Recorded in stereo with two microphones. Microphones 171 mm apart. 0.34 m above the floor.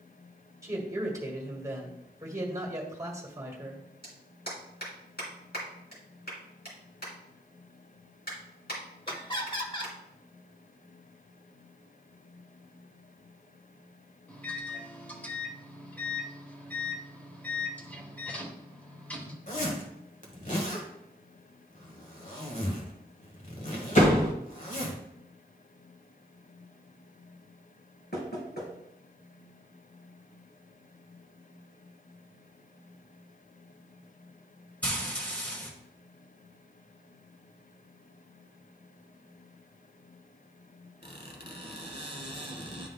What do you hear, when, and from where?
0.6 s a man speaking: 20° right (ahead or behind), 1.6 m
4.0 s a clap: 75° left (ahead or behind), 2.5 m
9.1 s laughter: 30° left (ahead or behind), 1.0 m
14.3 s a microwave: 10° left (ahead or behind), 1.1 m
19.5 s a zipper: 50° left (ahead or behind), 1.4 m
23.9 s a door slam: 55° left (ahead or behind), 1.6 m
28.1 s knocking: 75° left (ahead or behind), 3.5 m
34.8 s frying: 10° left (ahead or behind), 1.6 m
41.0 s a squeak: 75° left (ahead or behind), 1.2 m